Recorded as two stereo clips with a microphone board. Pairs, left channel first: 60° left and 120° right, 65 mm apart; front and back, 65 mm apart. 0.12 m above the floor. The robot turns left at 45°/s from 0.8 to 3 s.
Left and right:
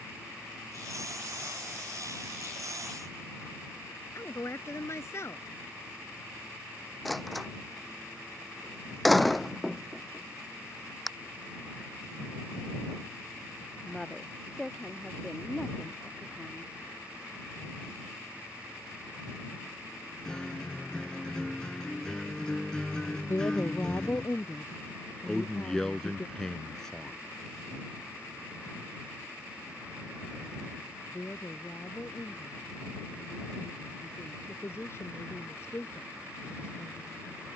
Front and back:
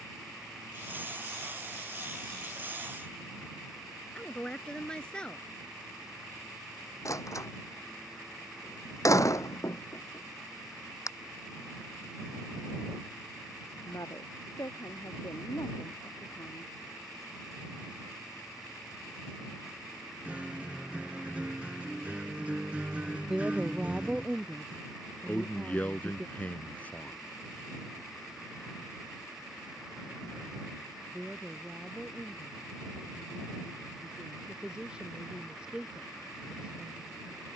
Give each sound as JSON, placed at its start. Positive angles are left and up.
{"t": 4.2, "sound": "a woman speaking", "azimuth_deg": 70}
{"t": 7.0, "sound": "a door slam", "azimuth_deg": -30}
{"t": 13.8, "sound": "a woman speaking", "azimuth_deg": -25}
{"t": 20.2, "sound": "a guitar", "azimuth_deg": 130}
{"t": 23.3, "sound": "a woman speaking", "azimuth_deg": 105}
{"t": 25.3, "sound": "a man speaking", "azimuth_deg": -10}
{"t": 31.1, "sound": "a woman speaking", "azimuth_deg": 105}
{"t": 34.5, "sound": "a woman speaking", "azimuth_deg": 105}